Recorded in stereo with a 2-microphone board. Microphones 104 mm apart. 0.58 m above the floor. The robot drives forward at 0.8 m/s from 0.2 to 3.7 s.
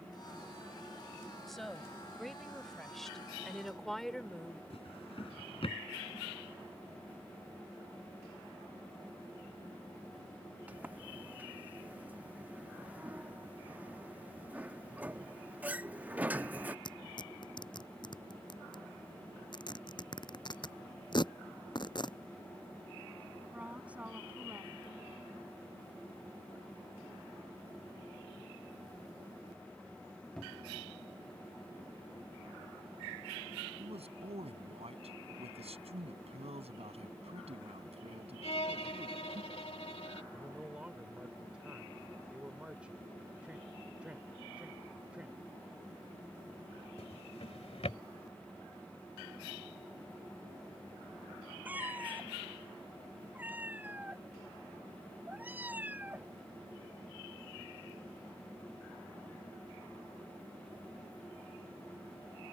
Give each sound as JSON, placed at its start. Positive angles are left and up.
{"t": 1.5, "sound": "a woman speaking", "side_deg": 0}
{"t": 4.7, "sound": "a drawer", "side_deg": 65}
{"t": 10.7, "sound": "a sliding door", "side_deg": -15}
{"t": 16.9, "sound": "tearing paper", "side_deg": 45}
{"t": 23.5, "sound": "a woman speaking", "side_deg": -15}
{"t": 30.4, "sound": "a cupboard door", "side_deg": 5}
{"t": 33.8, "sound": "a man speaking", "side_deg": -75}
{"t": 38.4, "sound": "a violin", "side_deg": 70}
{"t": 40.3, "sound": "a man speaking", "side_deg": -10}
{"t": 47.0, "sound": "a drawer", "side_deg": 80}
{"t": 51.6, "sound": "a cat meowing", "side_deg": -15}